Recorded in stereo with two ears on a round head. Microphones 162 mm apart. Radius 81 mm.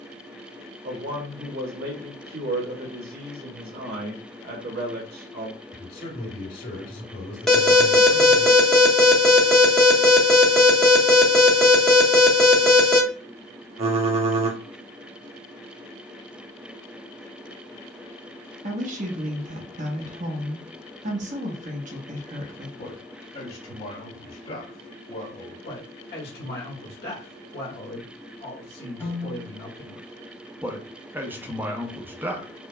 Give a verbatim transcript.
of one who was lately cured of a disease in his eye at the relics of... It would certainly be absurd to suppose that there was any primitive... I wish you'd leave that gun at home. I'm so afraid you'll get hurt with it. But as to my uncle's death, well... But as to my uncle's death, well, it all seems oily enough to me. But as to my uncle's death,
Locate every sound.
0.8 s a man speaking: 55° right (ahead or behind), 1.3 m
5.7 s a man speaking: 50° left (ahead or behind), 2.5 m
7.5 s an alarm: centre (ahead or behind), 0.8 m
13.8 s typing on a keyboard: 35° right (ahead or behind), 0.7 m
18.6 s a woman speaking: 45° right (ahead or behind), 0.9 m
22.8 s a man speaking: 35° left (ahead or behind), 1.7 m
25.6 s a man speaking: 60° left (ahead or behind), 1.5 m
29.0 s a piano: 10° left (ahead or behind), 0.9 m
30.6 s a man speaking: 10° right (ahead or behind), 0.6 m